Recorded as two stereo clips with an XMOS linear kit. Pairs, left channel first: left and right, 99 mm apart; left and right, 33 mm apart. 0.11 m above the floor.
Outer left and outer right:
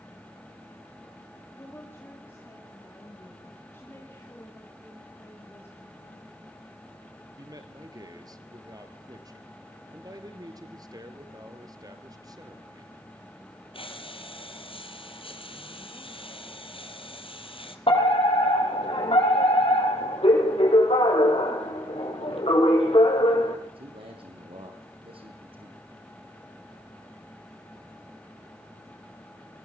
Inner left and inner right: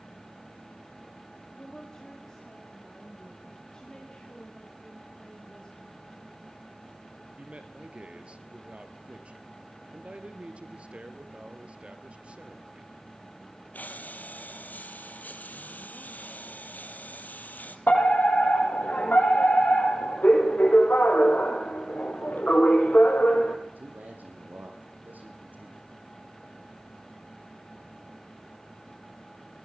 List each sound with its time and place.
1.6 s a woman speaking: 20° left (ahead or behind), 8.5 m; by 6.6 s 25° left (ahead or behind), 11.5 m
7.4 s a man speaking: 40° right (ahead or behind), 2.5 m
13.7 s breathing: 65° left (ahead or behind), 2.5 m
17.9 s a fire alarm: 70° left (ahead or behind), 7 m
23.6 s a man speaking: 65° right (ahead or behind), 4.5 m